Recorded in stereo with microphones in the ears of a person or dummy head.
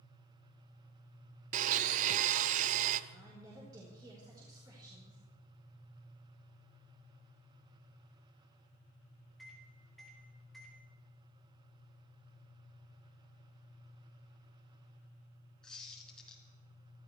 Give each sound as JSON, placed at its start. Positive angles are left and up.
{"t": 1.5, "sound": "a blender", "side_deg": -50, "distance_m": 0.7}
{"t": 3.1, "sound": "a woman speaking", "side_deg": -25, "distance_m": 4.5}
{"t": 9.4, "sound": "a microwave", "side_deg": 5, "distance_m": 2.5}
{"t": 15.6, "sound": "a squeak", "side_deg": 5, "distance_m": 3.0}